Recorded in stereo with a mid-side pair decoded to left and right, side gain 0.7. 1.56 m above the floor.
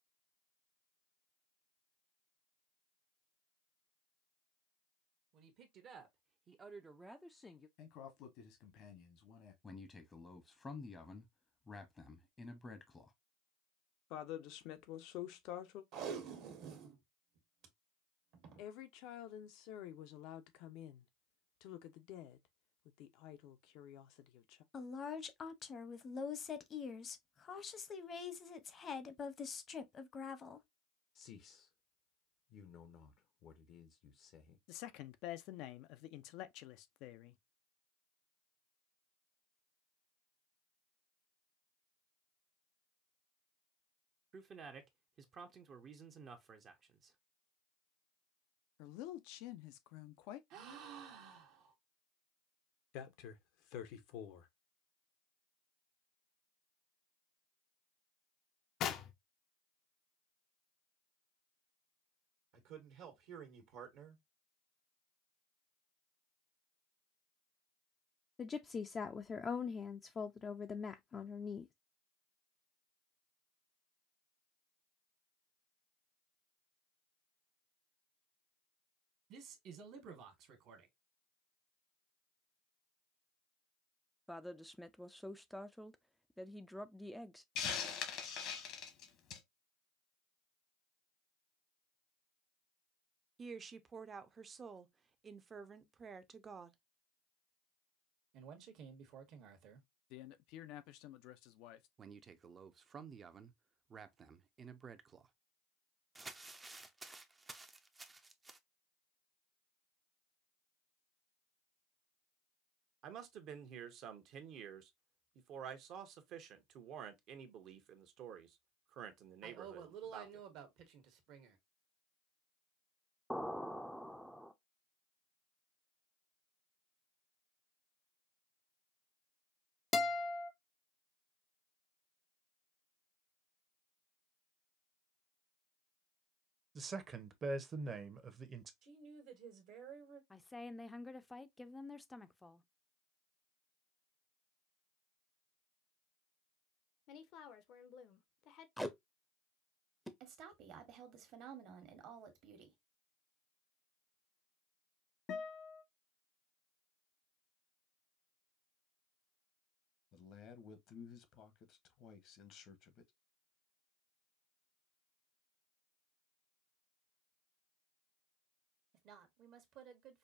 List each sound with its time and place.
5.3 s a woman speaking: 55° right, 1.3 m; by 7.7 s 30° left, 0.5 m
7.8 s a man speaking: 60° left, 1.3 m
9.6 s a man speaking: 20° left, 0.9 m
14.1 s a woman speaking: 65° left, 0.9 m
15.9 s tape being pulled: 60° right, 1.4 m
18.6 s a woman speaking: 65° left, 0.9 m
24.7 s a woman speaking: 30° left, 0.9 m
31.1 s a man speaking: 55° left, 0.9 m
34.7 s a man speaking: 65° left, 0.6 m
44.3 s a man speaking: 40° right, 0.8 m
48.8 s a woman speaking: 70° left, 0.7 m
50.5 s a gasp: 65° right, 1.2 m
52.9 s a man speaking: 70° left, 1.0 m
58.8 s knocking: 50° left, 0.7 m
62.5 s a man speaking: 65° right, 1.4 m
68.4 s a woman speaking: 25° left, 0.6 m
79.3 s a man speaking: 55° right, 1.7 m
84.3 s a woman speaking: straight ahead, 0.5 m
87.5 s a hiss: 55° left, 1.2 m
93.4 s a woman speaking: 30° right, 0.7 m
98.3 s a man speaking: 55° right, 1.2 m
100.1 s a man speaking: 65° left, 0.7 m
102.0 s a man speaking: 35° right, 0.7 m
106.2 s crumpling: 15° right, 0.6 m
113.0 s a man speaking: 55° right, 1.0 m
119.4 s a man speaking: 60° right, 1.3 m
123.3 s an explosion: 5° right, 0.6 m
129.9 s a guitar: 20° left, 0.5 m
136.8 s a man speaking: 30° right, 0.9 m
138.8 s a woman speaking: 70° right, 1.4 m
140.3 s a woman speaking: 10° left, 0.6 m
147.1 s a woman speaking: 55° left, 0.9 m
148.8 s tape being pulled: straight ahead, 0.7 m
150.2 s a woman speaking: 55° right, 1.4 m
155.3 s a guitar: 50° left, 1.2 m
160.1 s a man speaking: 50° left, 1.1 m
168.9 s a woman speaking: 55° right, 1.2 m